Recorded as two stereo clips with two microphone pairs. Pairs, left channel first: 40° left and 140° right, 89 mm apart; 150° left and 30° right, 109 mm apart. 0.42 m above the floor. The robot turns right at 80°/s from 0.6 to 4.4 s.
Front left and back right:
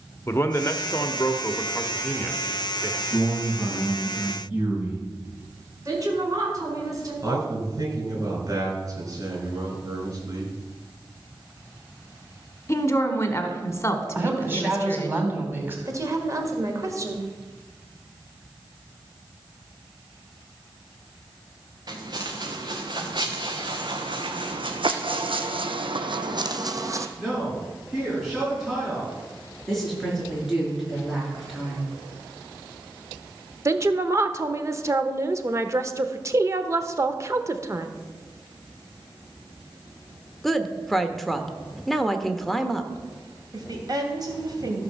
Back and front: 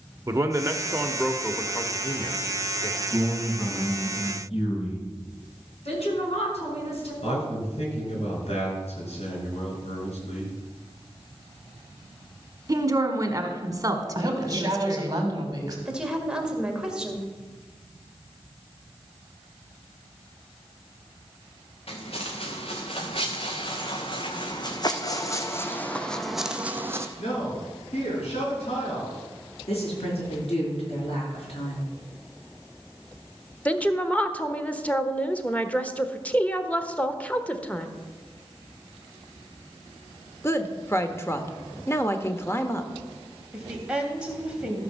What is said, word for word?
But when the next storm broke over Cartagena, the storm drained and eerie. I've been thinking about that, said Samuel earnestly. King Joram went out himself to I hope the shadows of London will be exposed. But you haven't answered my question. No, here, shove a tie off. This is principally due to their lack of time. Didn't your mama tell me this terrible news when I dressed her for tea? I've lost all count of time. Good, cried Trot. Now I can climb up. With the end of the finger.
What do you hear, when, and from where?
0.3 s a man speaking: straight ahead, 1.0 m; by 3.0 s 165° right, 1.0 m
3.1 s a man speaking: 50° left, 5 m; by 5.0 s 150° left, 5 m
5.8 s a woman speaking: 165° left, 4.5 m
7.2 s a man speaking: 165° left, 5 m
12.7 s a woman speaking: straight ahead, 1.3 m
14.2 s a woman speaking: 80° right, 3 m
15.8 s a woman speaking: 105° right, 1.9 m
21.9 s footsteps: 175° left, 3 m; by 27.1 s 90° right, 1.1 m
27.2 s a man speaking: 130° left, 5.5 m
29.7 s a woman speaking: 130° left, 5 m
33.6 s a woman speaking: 140° right, 0.9 m
40.4 s a woman speaking: 125° left, 0.9 m
43.5 s a woman speaking: 105° right, 2.5 m